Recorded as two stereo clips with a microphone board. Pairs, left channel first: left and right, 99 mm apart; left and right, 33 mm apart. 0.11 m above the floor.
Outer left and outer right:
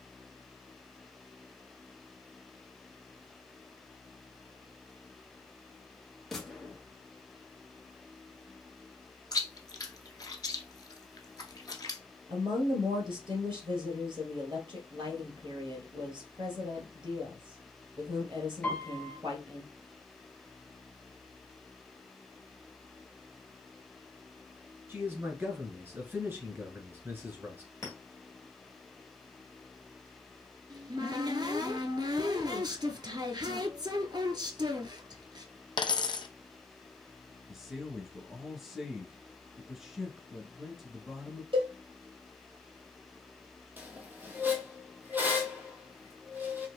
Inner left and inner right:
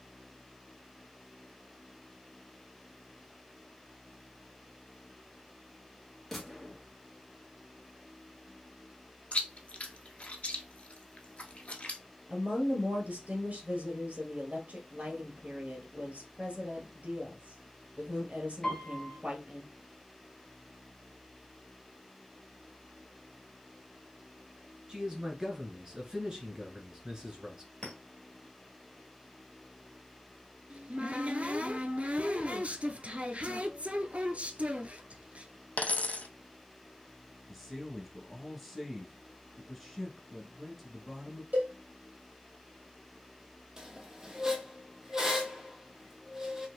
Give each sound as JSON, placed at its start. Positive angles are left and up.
{"t": 6.3, "sound": "a gunshot", "side_deg": 5, "distance_m": 1.5}
{"t": 9.3, "sound": "chewing", "side_deg": 40, "distance_m": 0.7}
{"t": 12.3, "sound": "a woman speaking", "side_deg": -55, "distance_m": 1.7}
{"t": 18.6, "sound": "a piano", "side_deg": 20, "distance_m": 2.5}
{"t": 24.9, "sound": "a man speaking", "side_deg": -20, "distance_m": 1.3}
{"t": 27.8, "sound": "a clink", "side_deg": 30, "distance_m": 1.6}
{"t": 30.7, "sound": "a cupboard door", "side_deg": -45, "distance_m": 0.6}
{"t": 35.8, "sound": "a dropped coin", "side_deg": 50, "distance_m": 0.5}
{"t": 37.5, "sound": "a man speaking", "side_deg": -5, "distance_m": 1.2}
{"t": 41.5, "sound": "a cowbell", "side_deg": -60, "distance_m": 1.5}
{"t": 43.8, "sound": "a squeak", "side_deg": -20, "distance_m": 0.9}